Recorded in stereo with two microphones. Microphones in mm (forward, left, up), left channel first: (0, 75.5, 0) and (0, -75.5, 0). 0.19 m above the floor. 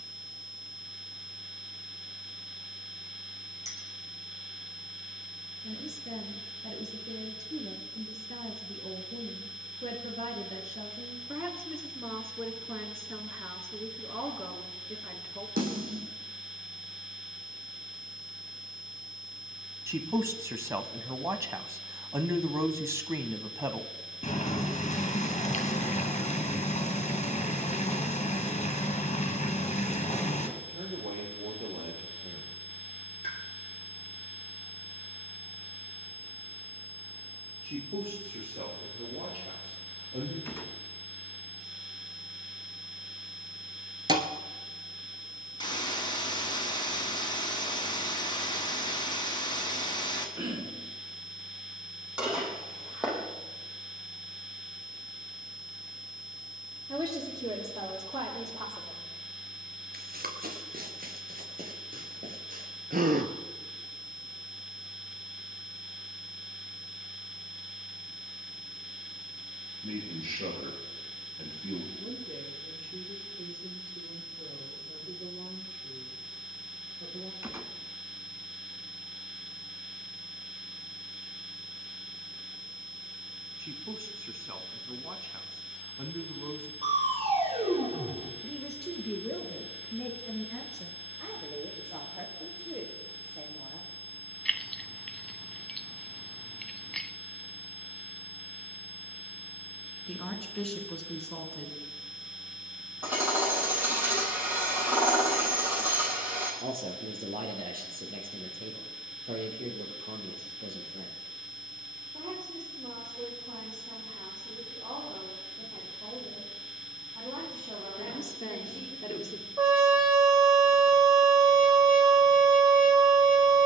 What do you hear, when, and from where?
3.6 s a clink: 20° right (ahead or behind), 4 m
5.6 s a woman speaking: 50° right (ahead or behind), 3 m
11.3 s a woman speaking: 15° right (ahead or behind), 3 m
15.6 s a snare drum: 70° right (ahead or behind), 5 m
19.9 s a man speaking: 20° right (ahead or behind), 1.0 m
24.2 s boiling: 50° left (ahead or behind), 2 m
30.6 s a man speaking: 75° right (ahead or behind), 5 m
33.2 s a pop: 70° right (ahead or behind), 6 m
37.6 s a man speaking: 70° right (ahead or behind), 5 m
40.5 s a gunshot: 20° left (ahead or behind), 2 m
44.1 s a thud: 30° right (ahead or behind), 1.4 m
45.6 s a hiss: 30° left (ahead or behind), 2 m
50.4 s throat clearing: 20° right (ahead or behind), 8 m
52.2 s dishes clattering: 5° right (ahead or behind), 5.5 m
56.9 s a woman speaking: 25° right (ahead or behind), 7 m
59.9 s running footsteps: 85° right, 3 m; by 62.7 s 65° right (ahead or behind), 7 m
62.9 s a gasp: 70° right (ahead or behind), 1.3 m
69.8 s a man speaking: 70° right (ahead or behind), 6.5 m
72.0 s a woman speaking: 65° right (ahead or behind), 4 m
77.4 s a gunshot: 15° right (ahead or behind), 1.5 m
83.6 s a man speaking: 15° right (ahead or behind), 1.7 m
86.8 s crushing: 40° right (ahead or behind), 6 m
88.4 s a woman speaking: centre (ahead or behind), 3 m
91.2 s a woman speaking: 15° right (ahead or behind), 4 m
94.5 s keys jangling: 5° left (ahead or behind), 0.8 m
100.1 s a woman speaking: 5° left (ahead or behind), 2.5 m
103.0 s hammering: 15° right (ahead or behind), 6 m
106.6 s a man speaking: 70° right (ahead or behind), 4.5 m
112.1 s a woman speaking: 30° right (ahead or behind), 5.5 m
118.0 s a woman speaking: 40° left (ahead or behind), 2.0 m
119.6 s a trumpet: 15° right (ahead or behind), 3.5 m